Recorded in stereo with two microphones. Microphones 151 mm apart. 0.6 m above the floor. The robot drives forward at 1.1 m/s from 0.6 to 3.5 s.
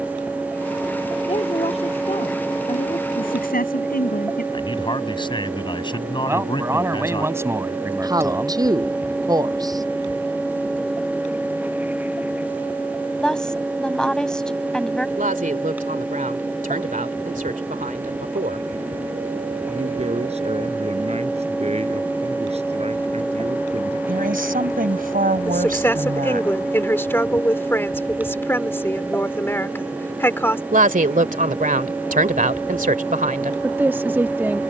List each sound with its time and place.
1.3 s a woman speaking: 40° left (ahead or behind); by 3.1 s 45° left (ahead or behind)
3.2 s a woman speaking: 80° left
4.5 s a man speaking: 30° left (ahead or behind)
6.3 s a man speaking: 20° right (ahead or behind)
8.0 s a woman speaking: 25° right (ahead or behind)
13.2 s a woman speaking: 5° left (ahead or behind)
15.2 s a woman speaking: 65° right (ahead or behind)
19.7 s a woman speaking: 45° right (ahead or behind)
24.1 s a woman speaking: 70° right (ahead or behind)
25.4 s a woman speaking: 15° left (ahead or behind)
30.7 s a woman speaking: 65° right (ahead or behind)
33.6 s a woman speaking: 15° right (ahead or behind)